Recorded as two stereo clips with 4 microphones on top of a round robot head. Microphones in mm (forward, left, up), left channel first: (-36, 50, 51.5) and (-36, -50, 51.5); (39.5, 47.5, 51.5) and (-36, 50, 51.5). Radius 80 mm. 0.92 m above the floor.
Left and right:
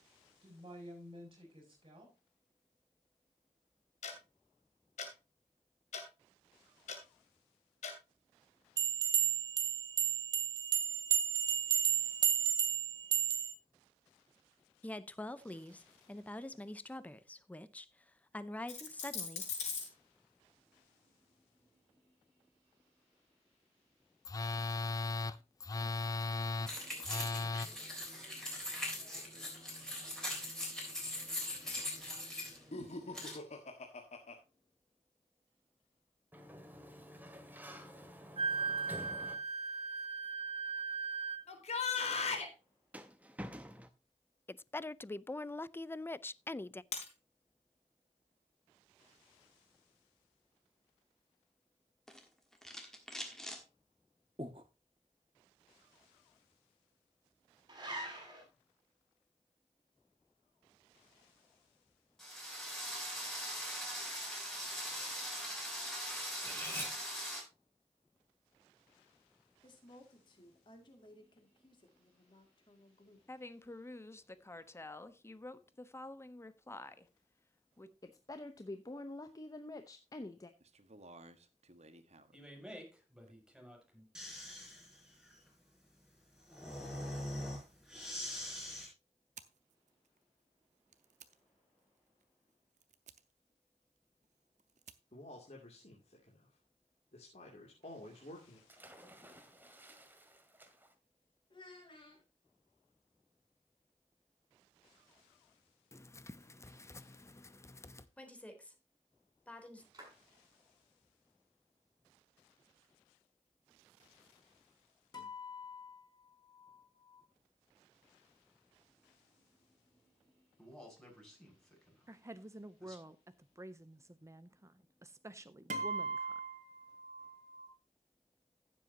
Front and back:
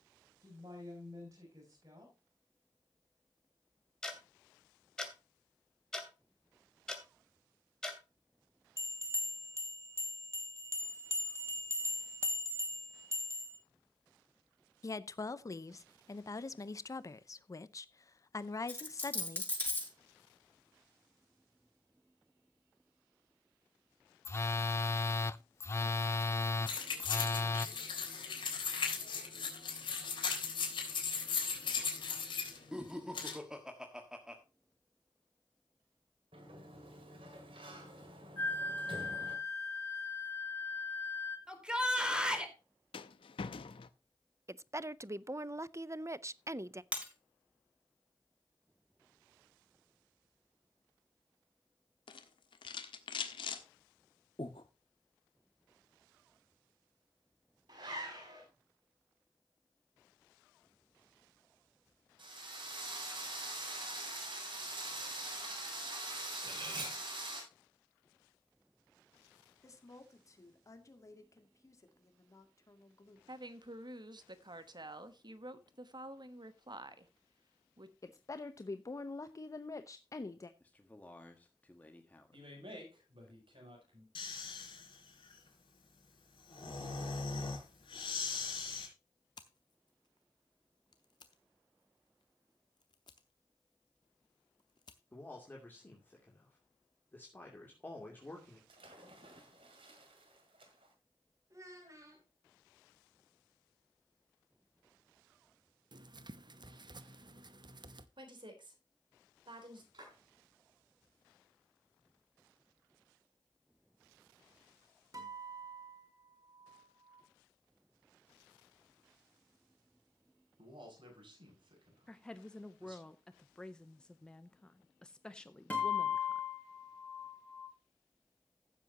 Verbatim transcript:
Did my young men take his scalp? He had twelve leaves and about as many strawberries, which, on rising suddenly, it's better to be born lucky than rich any day. Ooh. This multitude undulated confusedly in the nocturnal gloom. Having perused the cartel, he wrote the following reply, which it's better to be born lucky than rich any day. Mister Villars to Lady Howard. He may make, but he cannot. The walls never seem thick enough. The spider is always working. Twenty-six. Bad and... The walls never seem thick enough. Her head was in a whirl at the brazenness of mankind, especially womankind.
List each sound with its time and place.
0.4 s a woman speaking: 135° right, 6 m
4.0 s ticking: 80° left, 2.5 m
8.8 s a bell: 120° right, 0.8 m
14.8 s a woman speaking: 20° left, 0.8 m
18.7 s a dropped coin: 65° left, 6 m
24.2 s a phone buzzing: 45° left, 0.5 m
26.7 s keys jangling: 5° left, 3.5 m
32.7 s laughter: 95° left, 1.5 m
36.3 s a sliding door: 165° right, 2.0 m
38.4 s a flute: 65° right, 1.7 m
41.5 s a shout: 100° left, 4 m
42.9 s a rattle: 10° right, 0.6 m
44.5 s a woman speaking: 150° left, 0.6 m
46.9 s breaking glass: 100° left, 4 m
52.1 s a rattle: 5° left, 1.3 m
54.4 s breathing: 40° right, 0.8 m
57.7 s a zipper: 140° right, 6.5 m
62.2 s a drill: 175° left, 7 m
66.4 s cutlery clinking: 160° left, 6.5 m
69.6 s a woman speaking: 45° left, 2.5 m
73.3 s a woman speaking: 155° left, 1.1 m
78.0 s a woman speaking: 40° left, 0.8 m
80.6 s a man speaking: 75° right, 1.5 m
82.3 s a man speaking: 175° right, 6.5 m
84.2 s snoring: 5° right, 5 m
89.4 s scissors: 60° right, 0.5 m
95.1 s a man speaking: 60° left, 2.5 m
98.7 s a splash: 160° right, 1.9 m
101.5 s a child speaking: 135° left, 3.5 m
105.9 s writing: 155° left, 0.8 m
108.2 s a woman speaking: 165° left, 3.5 m
109.9 s a clap: 145° right, 8 m
115.1 s a guitar: 140° left, 5 m
120.6 s a man speaking: 175° left, 6.5 m
122.1 s a woman speaking: 70° right, 0.6 m
125.7 s a guitar: 80° right, 1.7 m